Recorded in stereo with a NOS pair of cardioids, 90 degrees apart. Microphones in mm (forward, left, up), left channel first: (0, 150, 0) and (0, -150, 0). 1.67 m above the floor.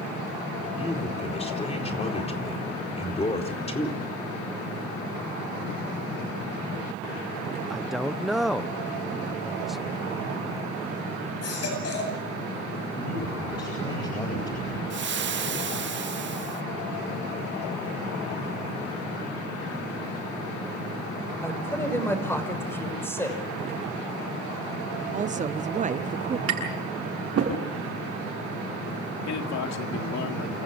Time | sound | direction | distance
0.8 | a man speaking | 20° left | 4 m
7.7 | a man speaking | straight ahead | 0.9 m
11.4 | a baby crying | 60° left | 8.5 m
12.9 | a man speaking | 15° left | 8.5 m
14.9 | frying | 40° right | 0.8 m
21.4 | a man speaking | 10° left | 6.5 m
25.1 | a woman speaking | 25° right | 0.5 m
26.5 | tapping | 55° right | 8 m
29.3 | a man speaking | 70° left | 3 m